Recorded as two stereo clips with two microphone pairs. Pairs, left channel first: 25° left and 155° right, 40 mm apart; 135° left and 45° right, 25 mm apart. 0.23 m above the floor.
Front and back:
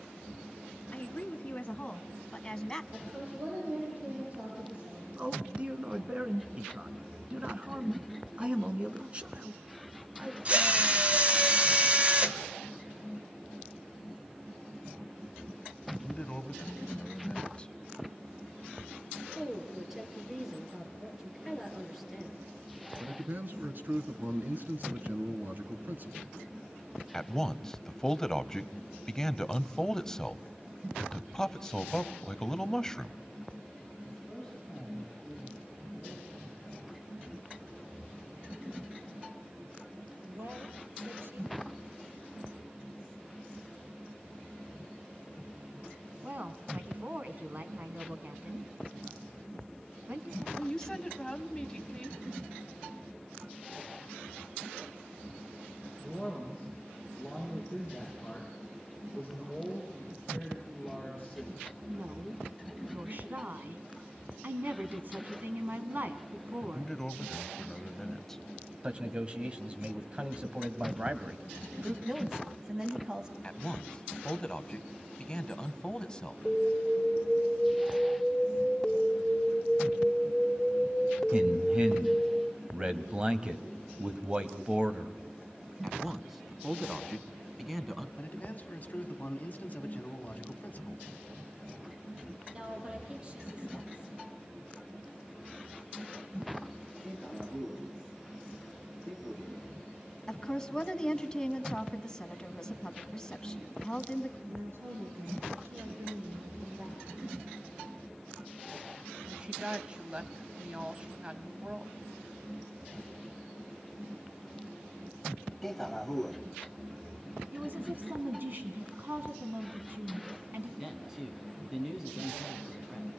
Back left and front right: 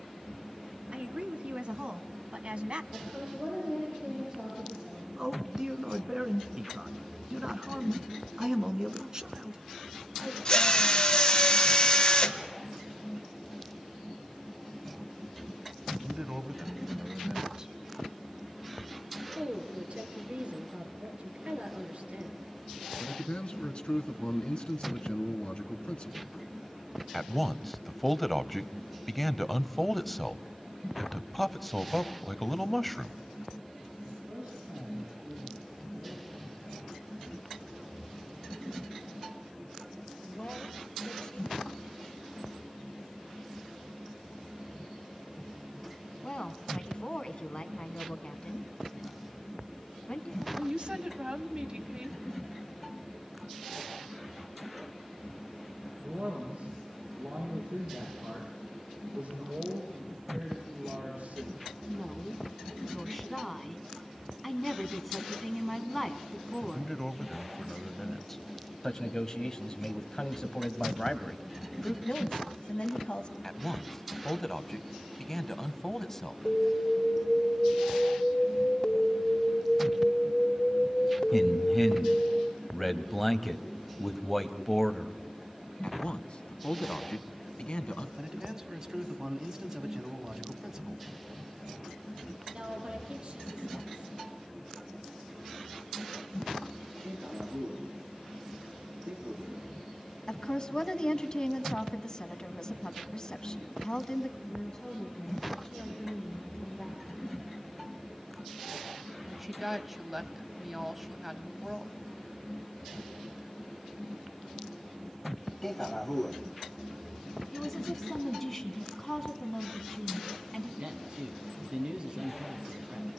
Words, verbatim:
I agree with you as a whole, but as Macbeth... What a man can talk of his own. Oh, dear Lord Baron, be kind. Do not harm me. I am only a little child. I... Hand it over to me, Baronet. Oh, for temporal reasons, Albert, you cannot understand. But it depends for its truth upon instance of a general logical principle. At once, the folded object began to unfold itself and to puff itself up like a little mushroom. Well, twenty-four if you like, my noble captain. twenty-four. Will you send it round immediately? Ormuz, lying within that part, was an old and comparatively large city. No, nor should I. I never did such a thing in my life before. Hand it over then for another minute. Such negotiations made with cunning supported by bribery. Prove no insolence, and then he calls... At once, the folded object began to unfold itself. Hin, hin. Red blanket with white border. At once, the folded object began to un... But it demands for its truth upon an instance of a general logical principle. No, but I think she suspects. Think, Alahul. Think over it. Of course, one of the entertainments offered the senator was a public reception, held in the... Now tell me, then, did she agree to come back? When she died, she left me all she had in the world. Think, Alahul. It was as if some magician had caught at the note of humor, and he... Then, too, the news is uncovered for the press.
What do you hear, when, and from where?
0.9 s a woman speaking: 25° right, 2.5 m; by 2.8 s 50° right, 1.6 m
2.9 s a woman speaking: 110° right, 8.5 m
5.2 s a man speaking: 105° right, 2 m
10.4 s a drill: 165° left, 1.9 m
15.9 s a man speaking: 15° right, 1.3 m
19.4 s a woman speaking: 75° right, 4 m
23.0 s a man speaking: 170° left, 2.5 m
27.1 s a man speaking: 60° left, 0.9 m
34.0 s a man speaking: 50° right, 7.5 m
40.2 s a woman speaking: 175° right, 5 m
46.2 s a woman speaking: 165° left, 2.5 m
50.6 s a woman speaking: 45° right, 1.6 m
56.0 s a man speaking: 70° right, 6 m
61.9 s a woman speaking: 140° right, 2.5 m
66.6 s a man speaking: 80° left, 1.0 m
68.8 s a man speaking: 175° left, 1.2 m
72.0 s a woman speaking: 140° left, 1.7 m
73.4 s a man speaking: 70° left, 1.3 m
76.5 s an alarm: 95° left, 3 m
81.3 s a man speaking: 145° right, 1.5 m
85.8 s a man speaking: 115° left, 2 m
88.2 s a man speaking: 10° left, 2.0 m
92.5 s a woman speaking: 95° right, 7 m
97.0 s a man speaking: 80° right, 4.5 m
100.3 s a woman speaking: 90° left, 2.0 m
104.5 s a woman speaking: 165° right, 9.5 m
109.3 s a woman speaking: 120° right, 1.3 m
115.6 s a man speaking: 90° left, 1.1 m
117.5 s a woman speaking: 145° right, 2.5 m
120.8 s a man speaking: 80° right, 2.5 m